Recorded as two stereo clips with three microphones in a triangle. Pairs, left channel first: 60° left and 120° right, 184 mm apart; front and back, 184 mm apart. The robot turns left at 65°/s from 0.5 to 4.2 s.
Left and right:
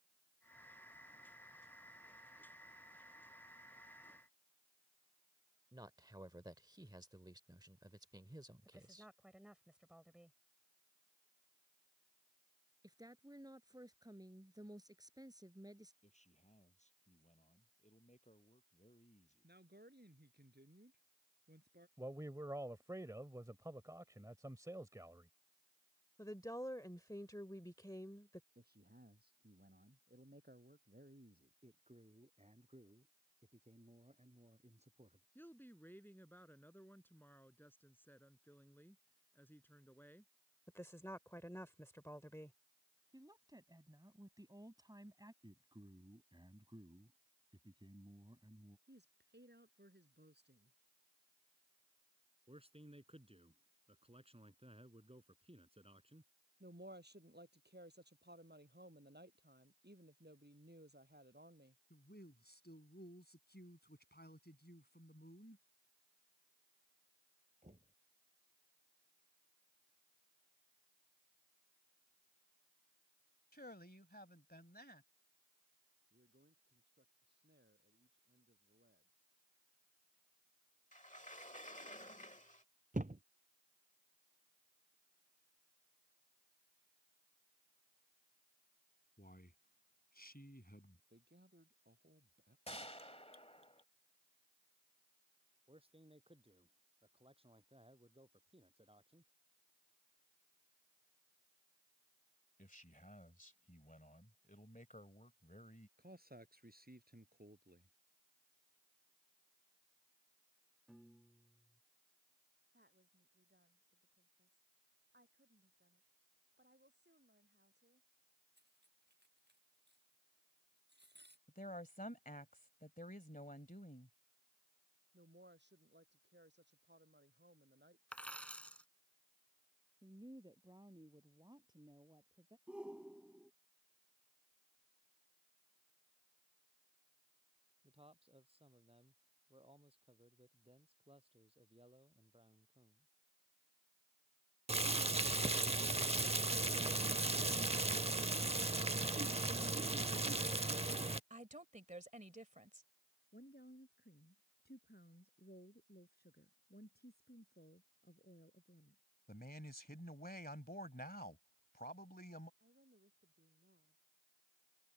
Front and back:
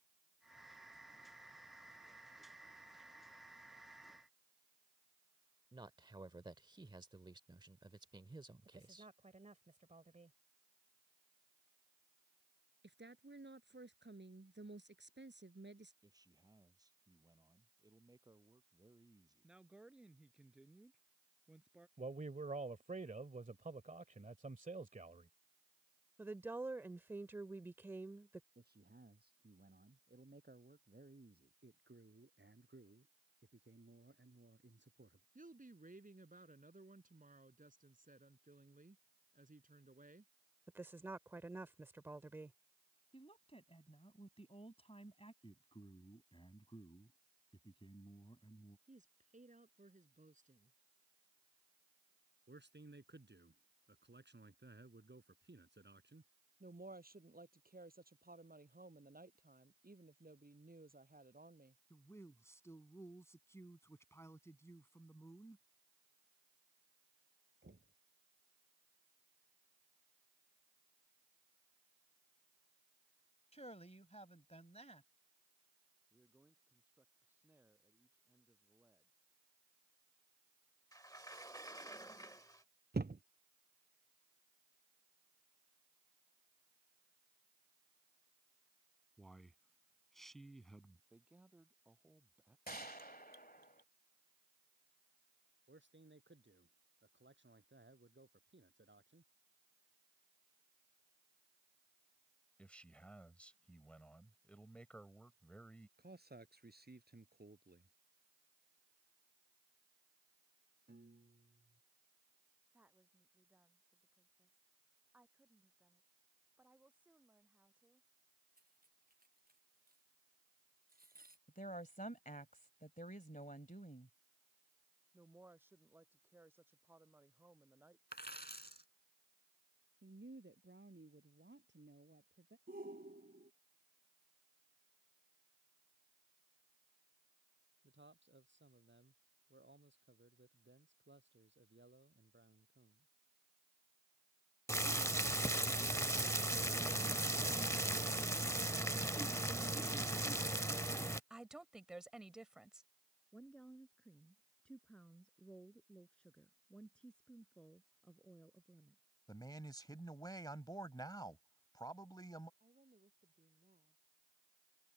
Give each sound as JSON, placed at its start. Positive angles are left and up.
{"t": 5.7, "sound": "a man speaking", "azimuth_deg": -155}
{"t": 8.7, "sound": "a woman speaking", "azimuth_deg": 155}
{"t": 12.8, "sound": "a woman speaking", "azimuth_deg": 170}
{"t": 16.0, "sound": "a man speaking", "azimuth_deg": 110}
{"t": 19.4, "sound": "a man speaking", "azimuth_deg": -95}
{"t": 22.0, "sound": "a man speaking", "azimuth_deg": 175}
{"t": 26.2, "sound": "a woman speaking", "azimuth_deg": 110}
{"t": 28.6, "sound": "a man speaking", "azimuth_deg": -150}
{"t": 31.6, "sound": "a man speaking", "azimuth_deg": -175}
{"t": 35.4, "sound": "a woman speaking", "azimuth_deg": 140}
{"t": 40.7, "sound": "a woman speaking", "azimuth_deg": 115}
{"t": 43.1, "sound": "a woman speaking", "azimuth_deg": -55}
{"t": 45.4, "sound": "a man speaking", "azimuth_deg": -60}
{"t": 48.9, "sound": "a woman speaking", "azimuth_deg": -135}
{"t": 52.5, "sound": "a man speaking", "azimuth_deg": -175}
{"t": 56.6, "sound": "a woman speaking", "azimuth_deg": -145}
{"t": 61.9, "sound": "a man speaking", "azimuth_deg": 75}
{"t": 67.6, "sound": "knocking", "azimuth_deg": -170}
{"t": 73.5, "sound": "a man speaking", "azimuth_deg": 50}
{"t": 76.1, "sound": "a man speaking", "azimuth_deg": -100}
{"t": 80.9, "sound": "a sliding door", "azimuth_deg": 60}
{"t": 82.9, "sound": "a thud", "azimuth_deg": -160}
{"t": 89.2, "sound": "a man speaking", "azimuth_deg": 90}
{"t": 91.1, "sound": "a man speaking", "azimuth_deg": -100}
{"t": 92.7, "sound": "a gunshot", "azimuth_deg": 10}
{"t": 95.7, "sound": "a man speaking", "azimuth_deg": 180}
{"t": 102.6, "sound": "a man speaking", "azimuth_deg": 80}
{"t": 106.0, "sound": "a man speaking", "azimuth_deg": -150}
{"t": 110.9, "sound": "a piano", "azimuth_deg": 150}
{"t": 112.7, "sound": "a woman speaking", "azimuth_deg": -100}
{"t": 118.6, "sound": "cutlery clinking", "azimuth_deg": -145}
{"t": 121.5, "sound": "a woman speaking", "azimuth_deg": 30}
{"t": 125.1, "sound": "a woman speaking", "azimuth_deg": -100}
{"t": 128.1, "sound": "a dropped coin", "azimuth_deg": -25}
{"t": 130.0, "sound": "a woman speaking", "azimuth_deg": 175}
{"t": 132.7, "sound": "a shout", "azimuth_deg": 155}
{"t": 137.8, "sound": "a man speaking", "azimuth_deg": 180}
{"t": 144.7, "sound": "boiling", "azimuth_deg": -70}
{"t": 151.3, "sound": "a woman speaking", "azimuth_deg": -95}
{"t": 153.3, "sound": "a woman speaking", "azimuth_deg": 85}
{"t": 159.3, "sound": "a man speaking", "azimuth_deg": 65}
{"t": 162.6, "sound": "a woman speaking", "azimuth_deg": -135}